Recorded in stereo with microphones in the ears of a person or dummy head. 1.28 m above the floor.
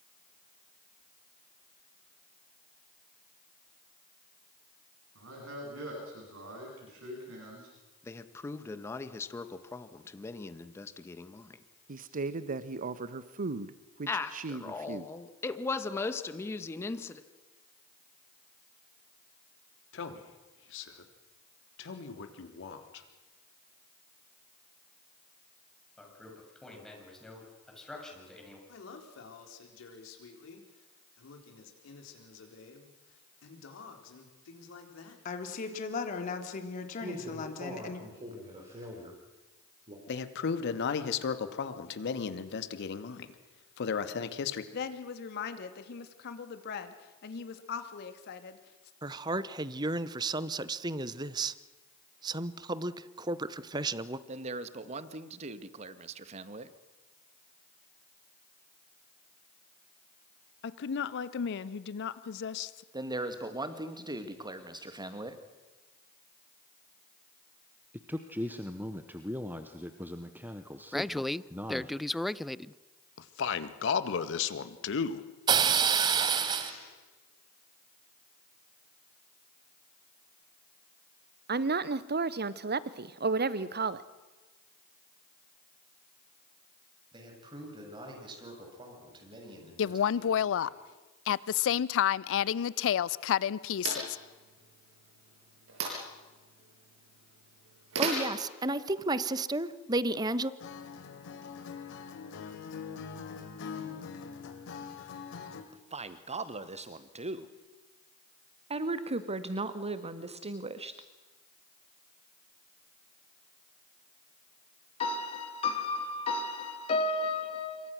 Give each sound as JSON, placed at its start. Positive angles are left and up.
{"t": 5.2, "sound": "a man speaking", "side_deg": -85, "distance_m": 9.5}
{"t": 8.0, "sound": "a man speaking", "side_deg": 20, "distance_m": 1.6}
{"t": 11.9, "sound": "a woman speaking", "side_deg": -50, "distance_m": 0.9}
{"t": 14.1, "sound": "a woman speaking", "side_deg": 20, "distance_m": 1.8}
{"t": 19.9, "sound": "a man speaking", "side_deg": 75, "distance_m": 3.0}
{"t": 26.0, "sound": "a man speaking", "side_deg": 10, "distance_m": 7.5}
{"t": 28.7, "sound": "a man speaking", "side_deg": 75, "distance_m": 4.0}
{"t": 35.2, "sound": "a woman speaking", "side_deg": 50, "distance_m": 3.0}
{"t": 37.0, "sound": "a man speaking", "side_deg": -35, "distance_m": 4.0}
{"t": 40.1, "sound": "a man speaking", "side_deg": 70, "distance_m": 1.9}
{"t": 44.7, "sound": "a woman speaking", "side_deg": 60, "distance_m": 2.5}
{"t": 49.0, "sound": "a man speaking", "side_deg": -20, "distance_m": 0.8}
{"t": 54.3, "sound": "a man speaking", "side_deg": -35, "distance_m": 1.5}
{"t": 60.6, "sound": "a woman speaking", "side_deg": 70, "distance_m": 1.1}
{"t": 62.9, "sound": "a man speaking", "side_deg": -25, "distance_m": 2.0}
{"t": 67.9, "sound": "a man speaking", "side_deg": -10, "distance_m": 0.9}
{"t": 70.9, "sound": "a man speaking", "side_deg": 0, "distance_m": 0.5}
{"t": 73.2, "sound": "a man speaking", "side_deg": 70, "distance_m": 1.8}
{"t": 75.5, "sound": "breaking glass", "side_deg": -25, "distance_m": 1.5}
{"t": 81.5, "sound": "a woman speaking", "side_deg": -45, "distance_m": 0.7}
{"t": 87.1, "sound": "a man speaking", "side_deg": -25, "distance_m": 7.5}
{"t": 89.8, "sound": "a woman speaking", "side_deg": 80, "distance_m": 0.8}
{"t": 93.8, "sound": "a drawer", "side_deg": -80, "distance_m": 6.5}
{"t": 98.0, "sound": "a woman speaking", "side_deg": -20, "distance_m": 1.0}
{"t": 100.6, "sound": "a guitar", "side_deg": 65, "distance_m": 2.5}
{"t": 105.7, "sound": "a man speaking", "side_deg": -35, "distance_m": 1.2}
{"t": 108.7, "sound": "a woman speaking", "side_deg": -35, "distance_m": 1.5}
{"t": 115.0, "sound": "a piano", "side_deg": 40, "distance_m": 2.5}